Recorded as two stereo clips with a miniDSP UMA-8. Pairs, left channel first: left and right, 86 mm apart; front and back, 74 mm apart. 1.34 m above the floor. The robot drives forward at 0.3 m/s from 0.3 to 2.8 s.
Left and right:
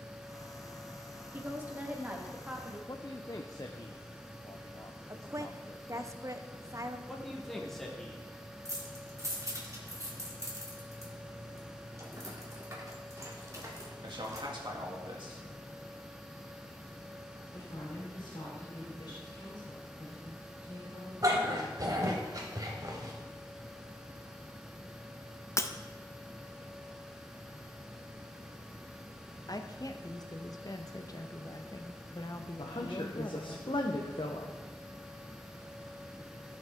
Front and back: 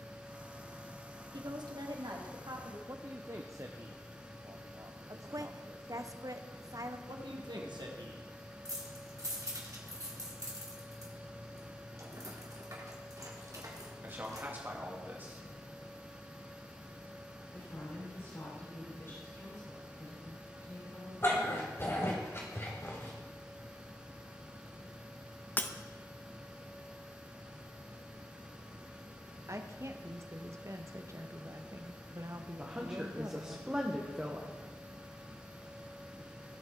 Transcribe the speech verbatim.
He goes to let him know that the property... What do you think, said he? A quick, desperate, silent... What do you think, said he? I shall pass by all of this. The farmer resolved to be the bishop's counsel. I can't these days, Ben, said Jackie laughing, but I'll be... The hunter is a splendid fellow.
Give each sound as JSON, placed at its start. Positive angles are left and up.
{"t": 1.3, "sound": "a woman speaking", "azimuth_deg": -160, "distance_m": 1.5}
{"t": 2.9, "sound": "a man speaking", "azimuth_deg": 135, "distance_m": 0.6}
{"t": 5.1, "sound": "a woman speaking", "azimuth_deg": -140, "distance_m": 0.7}
{"t": 7.1, "sound": "a man speaking", "azimuth_deg": 175, "distance_m": 1.3}
{"t": 8.7, "sound": "keys jangling", "azimuth_deg": -140, "distance_m": 1.9}
{"t": 14.0, "sound": "a man speaking", "azimuth_deg": -115, "distance_m": 2.5}
{"t": 17.5, "sound": "a woman speaking", "azimuth_deg": 55, "distance_m": 3.5}
{"t": 21.2, "sound": "a dog barking", "azimuth_deg": -50, "distance_m": 2.0}
{"t": 25.6, "sound": "breaking glass", "azimuth_deg": 55, "distance_m": 0.6}
{"t": 29.5, "sound": "a woman speaking", "azimuth_deg": 135, "distance_m": 0.9}
{"t": 32.6, "sound": "a woman speaking", "azimuth_deg": 105, "distance_m": 1.0}